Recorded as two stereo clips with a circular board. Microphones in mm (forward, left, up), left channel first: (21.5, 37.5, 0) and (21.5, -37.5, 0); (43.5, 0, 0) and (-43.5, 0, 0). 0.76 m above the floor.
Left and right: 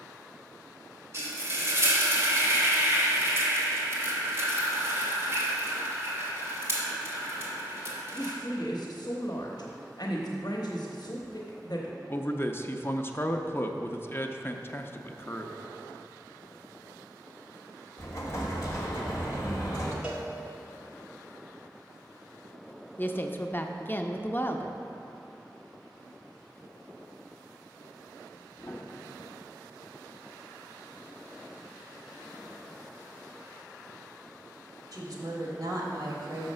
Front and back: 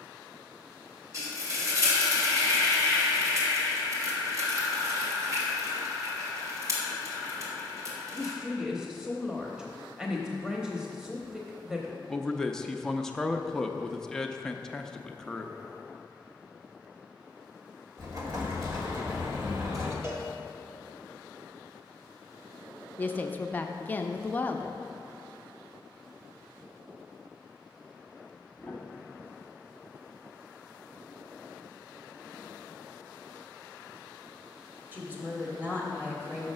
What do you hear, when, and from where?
1.1 s frying: 140° right, 1.7 m
8.1 s a woman speaking: 100° left, 0.9 m
12.1 s a man speaking: 80° left, 0.5 m
18.0 s an explosion: 135° left, 1.2 m
20.0 s a cowbell: 155° right, 1.1 m
23.0 s a woman speaking: 50° left, 0.5 m
28.6 s a piano: 75° left, 0.9 m
34.9 s a woman speaking: 110° right, 1.8 m